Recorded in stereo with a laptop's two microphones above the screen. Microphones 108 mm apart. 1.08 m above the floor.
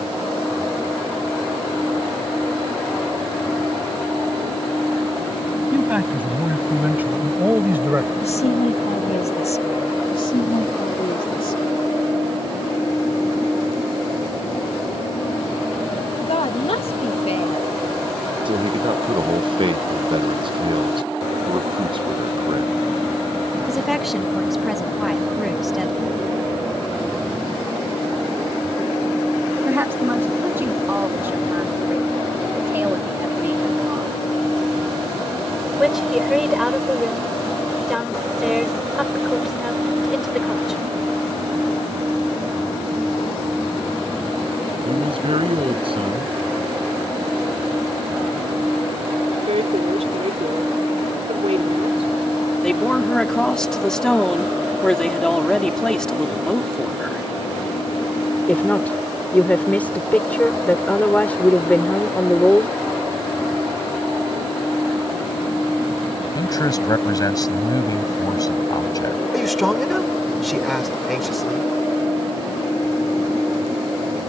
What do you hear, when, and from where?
5.7 s a man speaking: 15° right (ahead or behind); by 8.1 s 20° right (ahead or behind)
8.2 s a woman speaking: 75° left (ahead or behind)
10.1 s a woman speaking: 55° left (ahead or behind)
16.2 s a woman speaking: 60° left (ahead or behind)
18.4 s a man speaking: 50° right (ahead or behind)
23.7 s a woman speaking: 5° right (ahead or behind)
29.6 s a woman speaking: 20° right (ahead or behind)
35.6 s a woman speaking: 5° right (ahead or behind)
44.9 s a man speaking: 55° right (ahead or behind)
49.5 s a woman speaking: 75° right (ahead or behind)
52.6 s a woman speaking: 5° left (ahead or behind)
58.5 s a woman speaking: 15° left (ahead or behind)
66.3 s a man speaking: 35° left (ahead or behind)
69.3 s a man speaking: centre (ahead or behind)